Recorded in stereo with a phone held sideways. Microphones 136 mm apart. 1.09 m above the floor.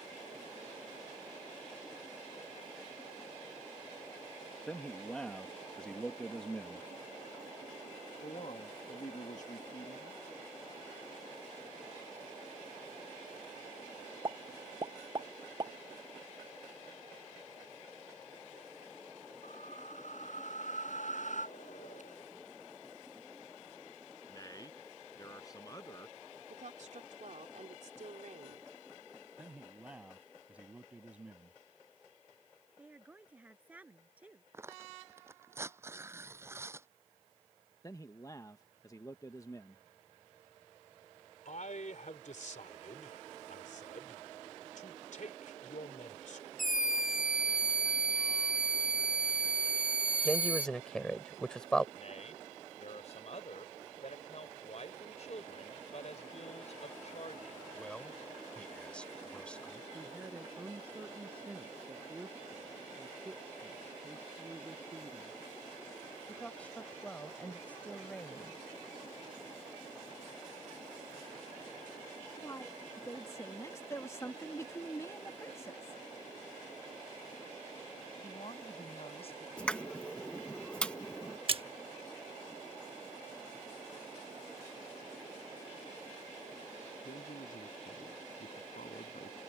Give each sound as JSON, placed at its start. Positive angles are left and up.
{"t": 4.7, "sound": "a man speaking", "side_deg": 5}
{"t": 8.2, "sound": "a man speaking", "side_deg": 60}
{"t": 14.2, "sound": "a pop", "side_deg": -35}
{"t": 19.4, "sound": "a whoosh", "side_deg": 65}
{"t": 24.3, "sound": "a man speaking", "side_deg": 25}
{"t": 26.5, "sound": "a woman speaking", "side_deg": -60}
{"t": 29.4, "sound": "a man speaking", "side_deg": -10}
{"t": 32.8, "sound": "a woman speaking", "side_deg": -10}
{"t": 34.5, "sound": "tearing paper", "side_deg": -20}
{"t": 37.8, "sound": "a man speaking", "side_deg": 25}
{"t": 41.5, "sound": "a man speaking", "side_deg": 65}
{"t": 46.6, "sound": "a scream", "side_deg": 80}
{"t": 50.2, "sound": "a man speaking", "side_deg": 5}
{"t": 52.0, "sound": "a man speaking", "side_deg": 55}
{"t": 57.7, "sound": "a man speaking", "side_deg": 10}
{"t": 59.9, "sound": "a woman speaking", "side_deg": -15}
{"t": 66.3, "sound": "a woman speaking", "side_deg": 10}
{"t": 72.4, "sound": "a woman speaking", "side_deg": 20}
{"t": 78.2, "sound": "a woman speaking", "side_deg": 45}
{"t": 79.6, "sound": "a pop", "side_deg": 10}
{"t": 81.5, "sound": "a splash", "side_deg": -45}
{"t": 87.0, "sound": "a man speaking", "side_deg": 85}